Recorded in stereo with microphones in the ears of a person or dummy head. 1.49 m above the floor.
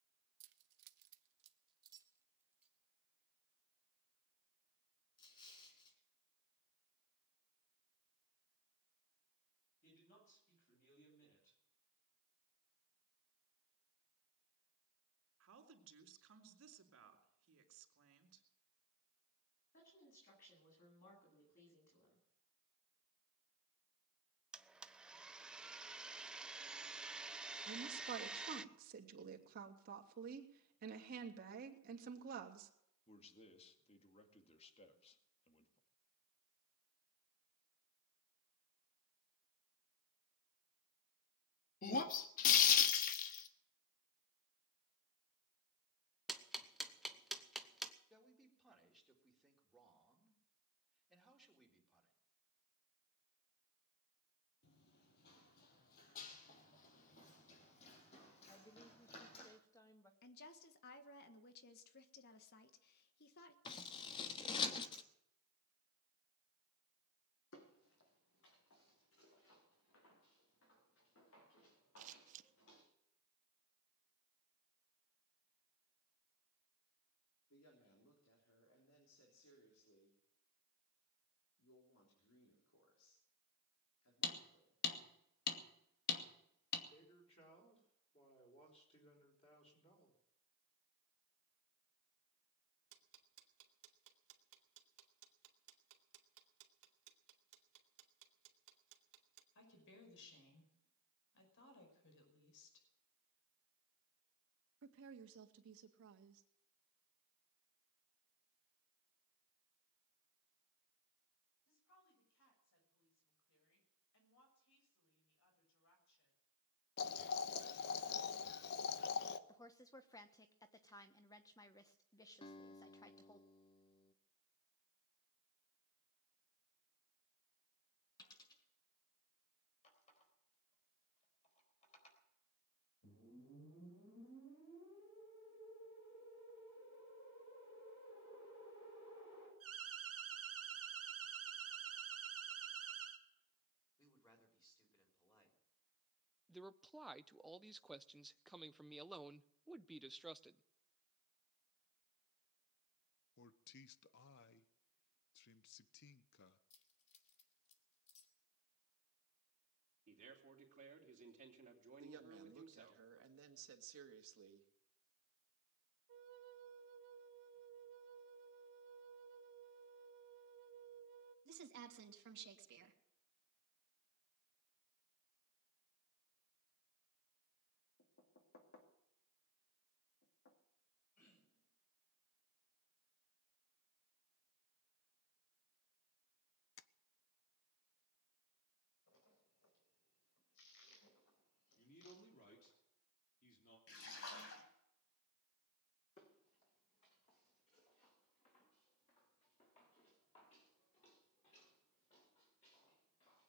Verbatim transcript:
He did not speak for nearly a minute. "How the deuce comes this about?" he exclaimed. Such an instruction was remarkably pleasing to him. "I must buy a trunk," said Julia Cloud thoughtfully, "and a handbag, and some gloves." Towards this they directed their steps, and went forward. Whoops! Shall we be punished if we think wrong? And how shall we be punished? I believe we should save time, but... And just as Ivra and the witches drifted out of sight, he thought... The young man looked at her and then said seriously, "You'll want green, of course. And bigger, child? Why, what's two hundred thousand dollars? I could bear the shame. I thought I could at least." Prepare yourself to be surprised. "'Tis probably the cat," said Policeman Cleary, and walked hastily in the other direction. The horses were frantic at the time and wrenched my wrist viciously as I tried to hold... We would rather be stupid and polite. The reply to all these questions, coming from me alone, would be distrusted. Ortist I, Trimsitinka. He therefore declared his intention of joining her with himself. The young man looked at her and then said seriously, "This is absent from Shakespeare." "You need only write, he's not..."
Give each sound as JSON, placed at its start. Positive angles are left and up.
{"t": 0.4, "sound": "keys jangling", "side_deg": -60, "distance_m": 0.8}
{"t": 5.2, "sound": "an explosion", "side_deg": 30, "distance_m": 3.5}
{"t": 9.8, "sound": "a man speaking", "side_deg": 50, "distance_m": 9.5}
{"t": 15.4, "sound": "a woman speaking", "side_deg": -80, "distance_m": 3.5}
{"t": 19.7, "sound": "a woman speaking", "side_deg": 50, "distance_m": 9.0}
{"t": 24.5, "sound": "a blender", "side_deg": -5, "distance_m": 0.7}
{"t": 27.6, "sound": "a woman speaking", "side_deg": -55, "distance_m": 3.0}
{"t": 33.1, "sound": "a man speaking", "side_deg": 35, "distance_m": 2.0}
{"t": 41.8, "sound": "breaking glass", "side_deg": 50, "distance_m": 1.5}
{"t": 46.3, "sound": "ticking", "side_deg": 0, "distance_m": 0.8}
{"t": 48.1, "sound": "a man speaking", "side_deg": 0, "distance_m": 4.0}
{"t": 54.6, "sound": "running footsteps", "side_deg": 60, "distance_m": 3.0}
{"t": 58.5, "sound": "a woman speaking", "side_deg": 20, "distance_m": 1.7}
{"t": 60.2, "sound": "a woman speaking", "side_deg": 55, "distance_m": 1.4}
{"t": 63.6, "sound": "scissors", "side_deg": 25, "distance_m": 1.3}
{"t": 67.5, "sound": "footsteps", "side_deg": 65, "distance_m": 3.5}
{"t": 72.0, "sound": "scissors", "side_deg": -45, "distance_m": 0.9}
{"t": 77.5, "sound": "a woman speaking", "side_deg": 85, "distance_m": 3.5}
{"t": 84.2, "sound": "hammering", "side_deg": 60, "distance_m": 2.5}
{"t": 86.9, "sound": "a man speaking", "side_deg": 35, "distance_m": 4.5}
{"t": 92.9, "sound": "ticking", "side_deg": -75, "distance_m": 2.5}
{"t": 99.5, "sound": "a woman speaking", "side_deg": 70, "distance_m": 5.5}
{"t": 104.8, "sound": "a woman speaking", "side_deg": -70, "distance_m": 1.7}
{"t": 111.7, "sound": "a woman speaking", "side_deg": 75, "distance_m": 7.0}
{"t": 117.0, "sound": "boiling", "side_deg": 55, "distance_m": 1.0}
{"t": 119.5, "sound": "a woman speaking", "side_deg": 20, "distance_m": 1.2}
{"t": 122.4, "sound": "a guitar", "side_deg": 30, "distance_m": 0.8}
{"t": 128.2, "sound": "a dropped coin", "side_deg": 25, "distance_m": 5.0}
{"t": 129.8, "sound": "a running tap", "side_deg": 40, "distance_m": 4.0}
{"t": 133.0, "sound": "a whoosh", "side_deg": 75, "distance_m": 6.5}
{"t": 139.6, "sound": "an alarm", "side_deg": -75, "distance_m": 3.0}
{"t": 144.0, "sound": "a man speaking", "side_deg": 20, "distance_m": 3.5}
{"t": 146.5, "sound": "a man speaking", "side_deg": 0, "distance_m": 0.5}
{"t": 153.4, "sound": "a man speaking", "side_deg": 65, "distance_m": 0.8}
{"t": 156.7, "sound": "keys jangling", "side_deg": 40, "distance_m": 2.5}
{"t": 160.1, "sound": "a man speaking", "side_deg": -45, "distance_m": 3.0}
{"t": 162.0, "sound": "a woman speaking", "side_deg": -75, "distance_m": 1.7}
{"t": 166.1, "sound": "a flute", "side_deg": -60, "distance_m": 1.4}
{"t": 171.4, "sound": "a woman speaking", "side_deg": -60, "distance_m": 2.5}
{"t": 178.0, "sound": "knocking", "side_deg": 65, "distance_m": 2.0}
{"t": 181.2, "sound": "throat clearing", "side_deg": 55, "distance_m": 7.0}
{"t": 186.8, "sound": "tapping", "side_deg": 65, "distance_m": 0.5}
{"t": 189.1, "sound": "a splash", "side_deg": 70, "distance_m": 4.5}
{"t": 191.8, "sound": "a man speaking", "side_deg": 50, "distance_m": 3.0}
{"t": 193.9, "sound": "a splash", "side_deg": 65, "distance_m": 3.5}
{"t": 196.2, "sound": "footsteps", "side_deg": 40, "distance_m": 4.0}